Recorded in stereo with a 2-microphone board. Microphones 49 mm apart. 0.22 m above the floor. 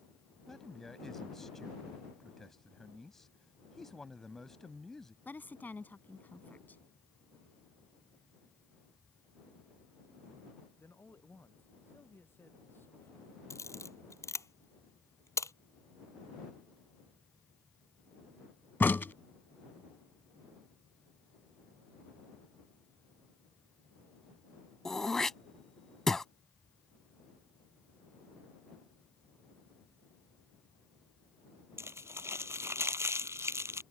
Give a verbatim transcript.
Vladimir isn't stupid, protested her niece. He's one of the most amusing. Let us sit down and talk in comfort. Then all at once, Sylvia said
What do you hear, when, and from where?
0.5 s a man speaking: 10° left (ahead or behind)
5.2 s a woman speaking: 40° left (ahead or behind)
10.8 s a man speaking: 45° left (ahead or behind)
13.5 s a camera shutter: 75° left (ahead or behind)
18.8 s a crack: 45° left (ahead or behind)
24.9 s throat clearing: 10° left (ahead or behind)
31.8 s crumpling: 60° right (ahead or behind)